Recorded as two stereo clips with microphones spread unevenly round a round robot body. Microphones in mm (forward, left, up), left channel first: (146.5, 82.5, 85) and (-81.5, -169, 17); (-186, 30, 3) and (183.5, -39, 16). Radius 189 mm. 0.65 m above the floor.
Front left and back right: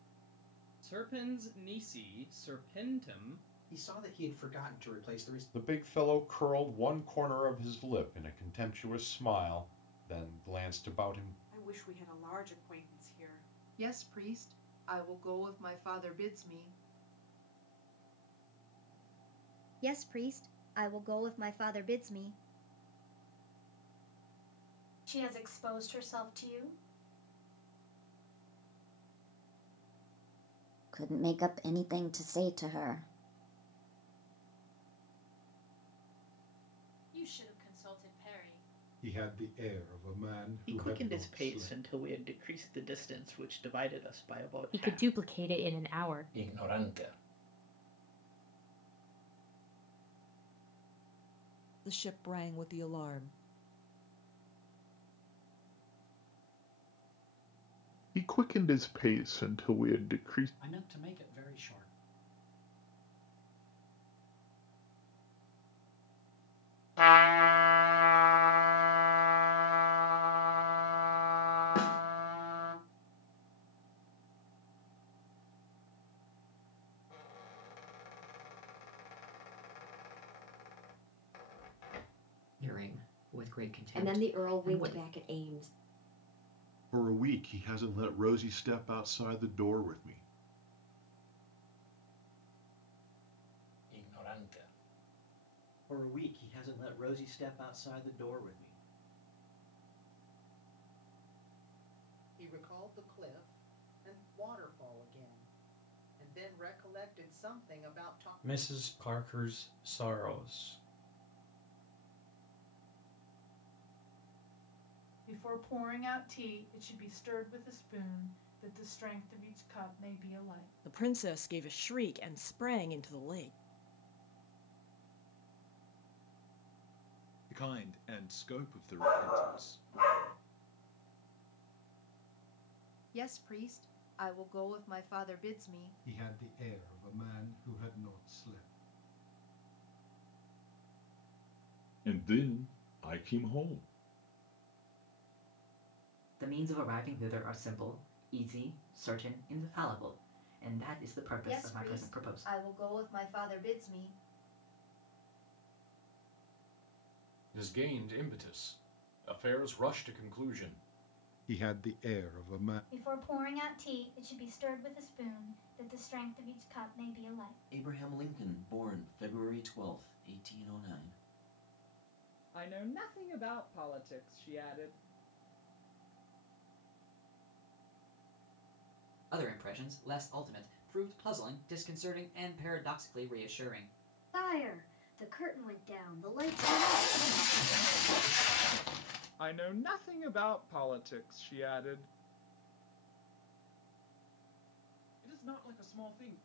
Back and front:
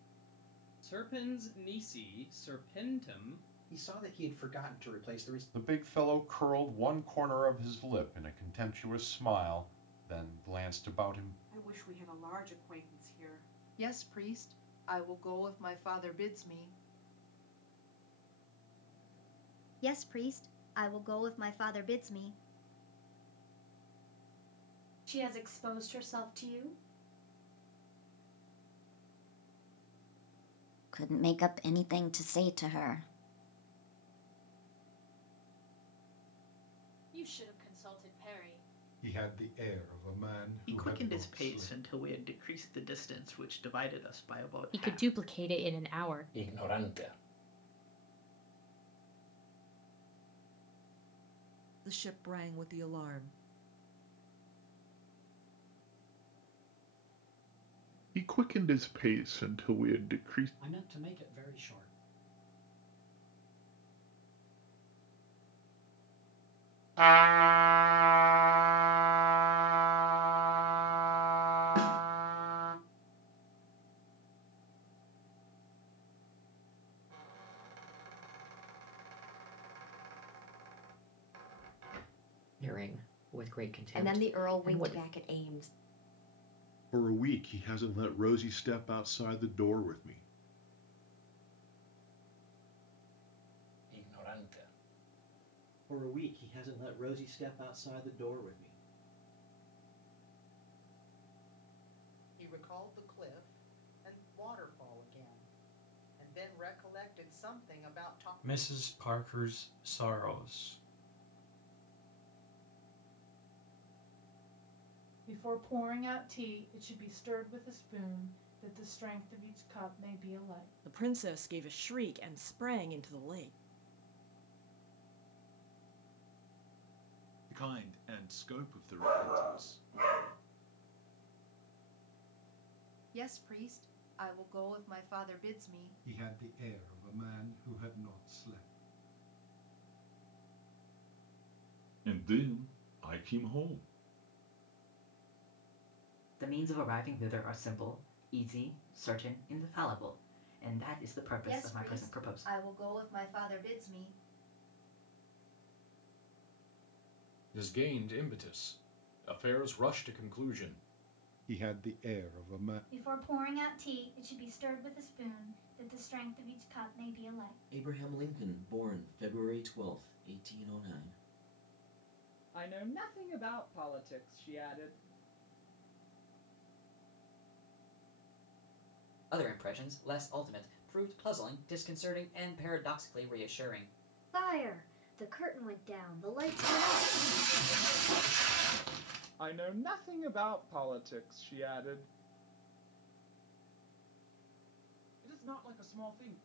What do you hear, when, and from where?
0.8 s a man speaking: 145° right, 1.3 m
3.7 s a man speaking: 90° left, 4 m
5.5 s a man speaking: 25° right, 1.6 m
11.5 s a woman speaking: 75° left, 5.5 m
13.8 s a woman speaking: 160° right, 1.3 m
19.8 s a woman speaking: 155° right, 0.7 m
25.1 s a woman speaking: 55° left, 5 m
30.9 s a woman speaking: 165° left, 0.7 m
37.1 s a woman speaking: 80° left, 5 m
39.0 s a man speaking: 160° left, 2 m
40.7 s a man speaking: 170° right, 1.4 m
44.7 s a woman speaking: 105° right, 0.8 m
46.3 s a man speaking: 120° right, 1.4 m
51.9 s a woman speaking: 35° right, 0.7 m
58.1 s a man speaking: 45° right, 0.5 m
60.6 s a man speaking: 60° left, 4.5 m
67.0 s a trumpet: 25° left, 3.5 m
71.8 s a snare drum: 40° left, 2.5 m
77.1 s a squeak: 40° left, 1.8 m
82.6 s a man speaking: 100° right, 2.0 m
84.0 s a woman speaking: 160° left, 1.6 m
86.9 s a man speaking: 140° right, 1.2 m
93.9 s a man speaking: 35° left, 4 m
95.9 s a man speaking: 60° left, 4.5 m
102.4 s a woman speaking: 165° left, 3.5 m
108.4 s a man speaking: 130° left, 2.5 m
115.3 s a woman speaking: 65° left, 3.5 m
120.8 s a woman speaking: 5° right, 0.6 m
127.5 s a man speaking: 5° right, 1.1 m
129.0 s a shout: 55° left, 5 m
133.1 s a woman speaking: 15° left, 1.4 m
136.1 s a man speaking: 30° left, 5 m
142.1 s a man speaking: 15° right, 1.2 m
146.4 s a man speaking: 150° right, 2 m
151.5 s a woman speaking: 35° left, 3.5 m
157.5 s a man speaking: 140° right, 2 m
161.5 s a man speaking: 30° left, 0.5 m
162.9 s a woman speaking: 35° left, 5 m
167.7 s a man speaking: 50° left, 4.5 m
172.5 s a woman speaking: 115° left, 1.0 m
179.3 s a man speaking: 175° left, 2 m
184.3 s a woman speaking: 80° left, 5.5 m
186.4 s tape being pulled: 35° left, 1.3 m
189.4 s a woman speaking: 60° left, 0.9 m
195.2 s a woman speaking: 70° left, 5 m